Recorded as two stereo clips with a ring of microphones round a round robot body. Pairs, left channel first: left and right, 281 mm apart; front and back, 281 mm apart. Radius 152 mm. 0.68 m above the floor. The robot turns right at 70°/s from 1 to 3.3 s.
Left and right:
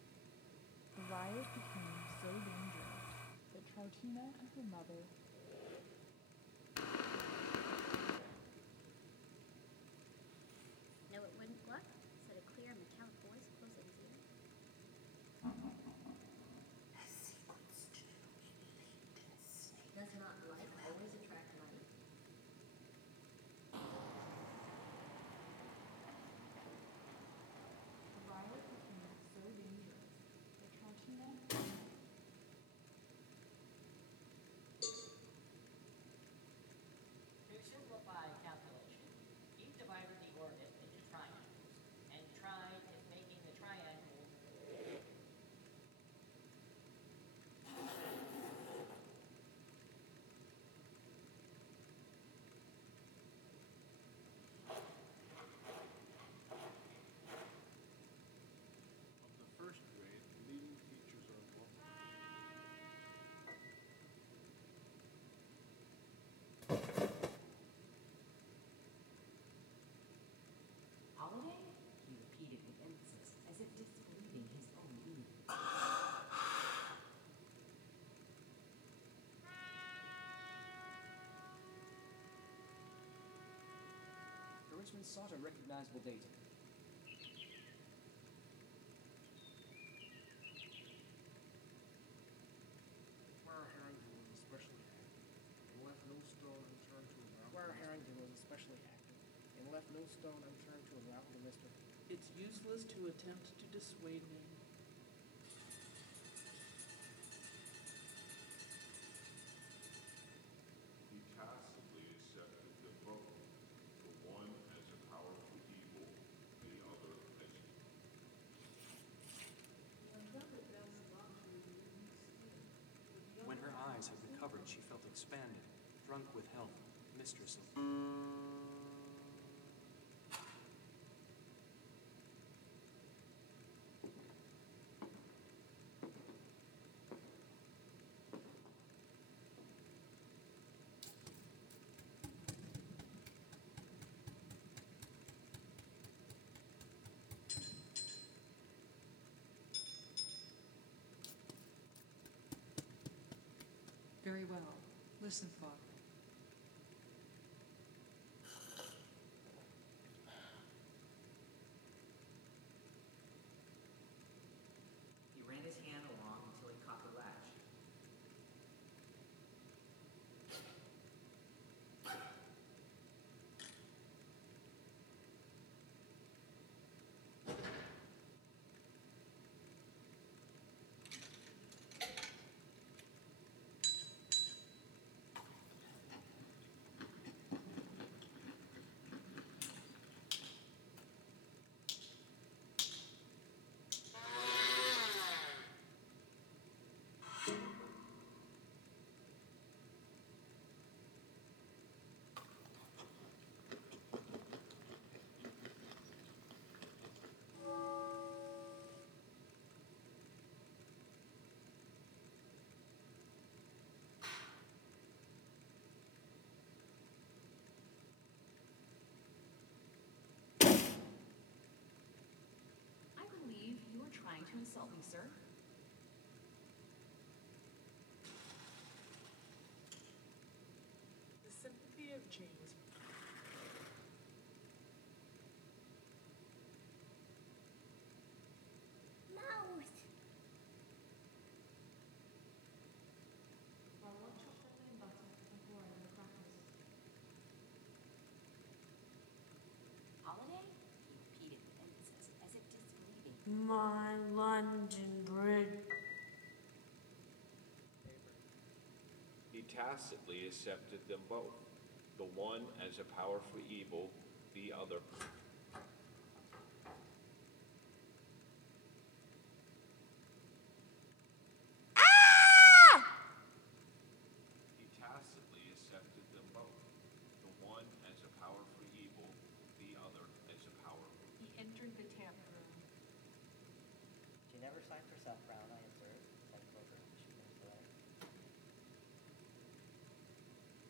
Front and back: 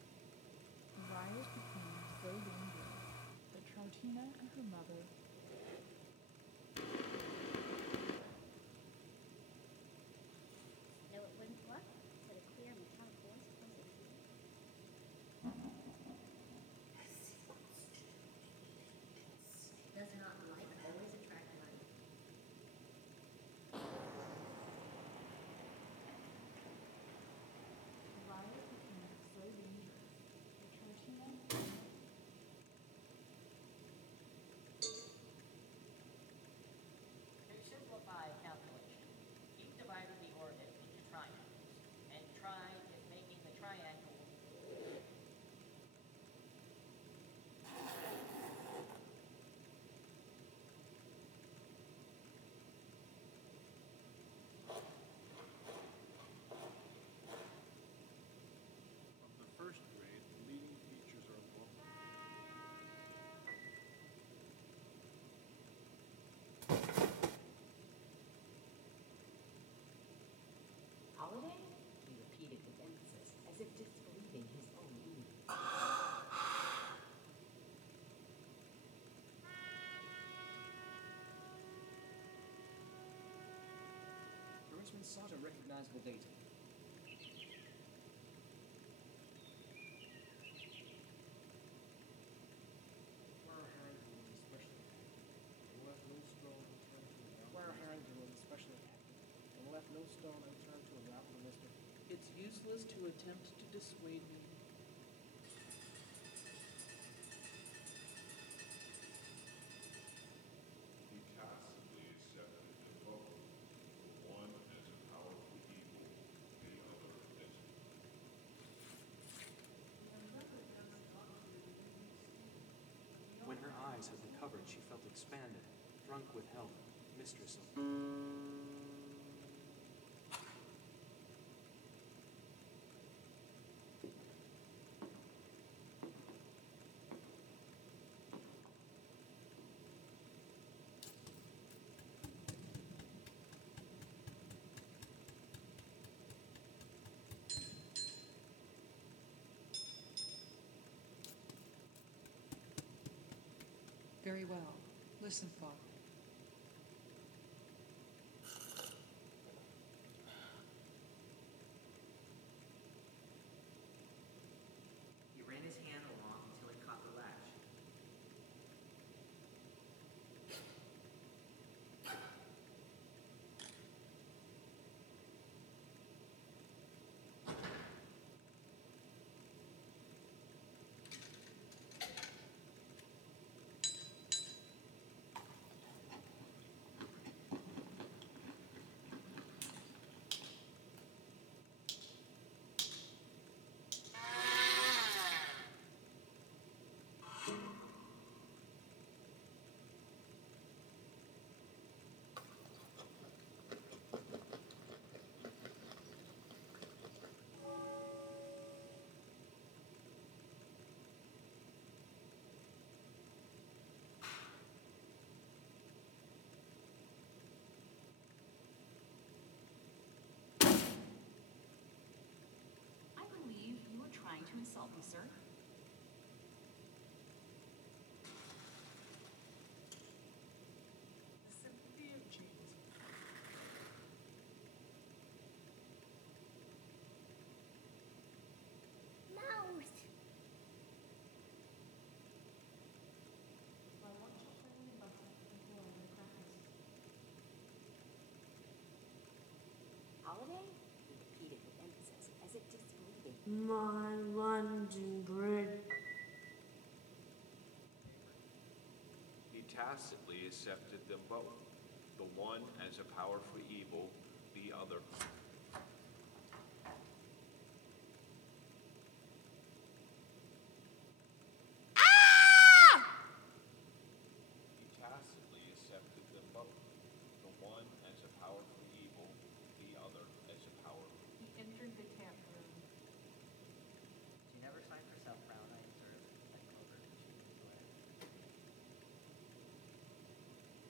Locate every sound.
1.0 s a woman speaking: straight ahead, 0.6 m; by 5.1 s 160° left, 0.6 m
5.2 s a squeak: 165° left, 2.5 m
6.8 s a pop: 70° left, 1.7 m
8.3 s tearing paper: 110° right, 9 m
11.1 s a woman speaking: 60° left, 1.2 m
15.4 s laughter: 125° left, 4 m
16.9 s whispering: 115° left, 1.8 m
19.9 s a woman speaking: 125° right, 6.5 m
23.7 s footsteps: 85° right, 1.2 m; by 29.1 s 120° right, 9 m
28.1 s a woman speaking: 70° right, 7 m
31.5 s a door slam: 140° left, 2.5 m
34.8 s a cowbell: 165° left, 4.5 m
37.5 s a man speaking: 85° right, 6 m
44.4 s a squeak: 75° right, 3.5 m
47.6 s a zipper: 160° left, 3 m
54.2 s a drawer: 105° right, 5.5 m
59.2 s a man speaking: 140° right, 1.2 m
61.8 s a trumpet: 105° right, 8.5 m
63.5 s a piano: 165° left, 1.1 m
66.6 s crumpling: straight behind, 0.6 m
71.2 s a woman speaking: 95° right, 3 m
75.5 s breathing: 140° left, 2 m
79.4 s a trumpet: straight behind, 2.5 m
84.7 s a man speaking: 155° left, 1.2 m
87.0 s a bird: 125° left, 7 m
93.4 s a man speaking: 60° left, 2 m
97.5 s a man speaking: 130° left, 1.1 m
102.1 s a woman speaking: 50° right, 1.7 m
105.4 s a bird: 130° right, 9 m
111.1 s a man speaking: 120° right, 9 m
116.6 s tearing paper: 35° right, 1.3 m
120.0 s a woman speaking: 160° left, 4.5 m
123.5 s a man speaking: 90° left, 2 m
127.8 s a guitar: 120° left, 4.5 m
130.3 s a rattle: 65° right, 6 m
134.0 s footsteps: 120° left, 5.5 m; by 139.7 s 160° right, 7 m
141.0 s tape being pulled: 40° right, 3.5 m
147.5 s tapping: 160° left, 6.5 m
151.2 s tape being pulled: 15° left, 0.8 m
154.2 s a woman speaking: 130° right, 1.4 m
158.4 s a gasp: 175° right, 1.8 m
165.3 s a man speaking: 135° right, 6.5 m
170.5 s a zipper: 120° right, 6.5 m
173.6 s a camera shutter: 145° left, 2.5 m
177.4 s a whoosh: 155° right, 8.5 m
181.1 s a dropped coin: 40° right, 2 m
183.8 s tapping: 90° right, 3 m
185.3 s chewing: 145° left, 2.5 m
189.6 s a finger snap: 135° left, 4 m
194.1 s a blender: 165° left, 1.5 m
197.2 s dishes clattering: 40° left, 0.9 m
202.4 s chewing: 105° right, 1.9 m
207.5 s a bell: 140° left, 3 m
214.2 s a gunshot: 15° right, 1.9 m
220.6 s a door slam: 30° left, 1.1 m
223.2 s a woman speaking: 150° left, 3 m
228.2 s crumpling: 75° right, 8 m
231.4 s a woman speaking: straight ahead, 1.8 m
232.9 s tearing paper: 170° left, 9.5 m
239.3 s a child speaking: 135° right, 0.8 m
244.0 s a woman speaking: 75° right, 6.5 m
250.2 s a woman speaking: 100° right, 1.8 m
253.5 s singing: 95° left, 1.8 m
255.9 s a piano: 140° left, 1.9 m
258.0 s tearing paper: 35° left, 1.0 m
259.5 s a man speaking: 30° right, 1.8 m
265.1 s a cupboard door: straight behind, 0.8 m
272.0 s a scream: 10° left, 0.8 m
274.8 s a man speaking: 70° right, 3 m
281.4 s a woman speaking: 80° left, 2.5 m
284.5 s a man speaking: 25° left, 1.8 m
288.2 s a microwave: 60° right, 1.7 m